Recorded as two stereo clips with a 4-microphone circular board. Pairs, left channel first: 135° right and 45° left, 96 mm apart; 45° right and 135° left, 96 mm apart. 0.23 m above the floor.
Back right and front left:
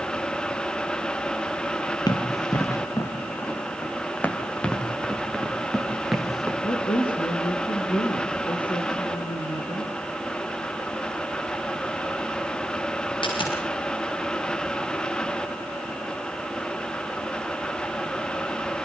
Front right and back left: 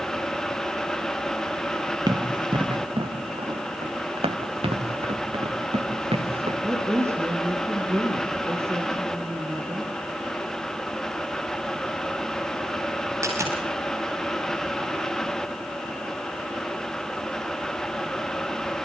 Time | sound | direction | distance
2.1 | running footsteps | 175° left | 2.5 m
6.6 | a woman speaking | 165° right | 4 m
13.2 | a dropped coin | 165° right | 9.5 m